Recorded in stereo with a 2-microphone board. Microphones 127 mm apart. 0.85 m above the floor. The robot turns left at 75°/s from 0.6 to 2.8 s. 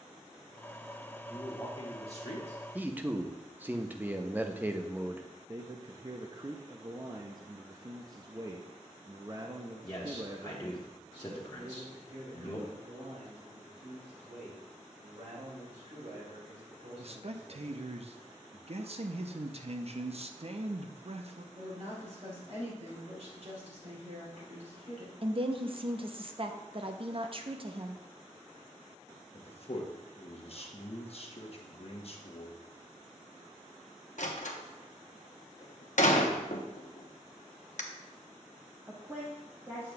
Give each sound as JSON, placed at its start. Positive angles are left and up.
{"t": 1.3, "sound": "a man speaking", "azimuth_deg": 165, "distance_m": 1.5}
{"t": 2.8, "sound": "a man speaking", "side_deg": -10, "distance_m": 0.5}
{"t": 5.5, "sound": "a man speaking", "side_deg": -30, "distance_m": 0.6}
{"t": 9.8, "sound": "a man speaking", "side_deg": 30, "distance_m": 1.1}
{"t": 11.6, "sound": "a man speaking", "side_deg": -60, "distance_m": 2.0}
{"t": 17.0, "sound": "a man speaking", "side_deg": -55, "distance_m": 0.6}
{"t": 21.6, "sound": "a woman speaking", "side_deg": -65, "distance_m": 3.0}
{"t": 25.2, "sound": "a woman speaking", "side_deg": -45, "distance_m": 0.7}
{"t": 29.3, "sound": "a man speaking", "side_deg": 50, "distance_m": 1.0}
{"t": 34.2, "sound": "a door slam", "side_deg": 75, "distance_m": 0.8}
{"t": 38.9, "sound": "a woman speaking", "side_deg": -20, "distance_m": 1.1}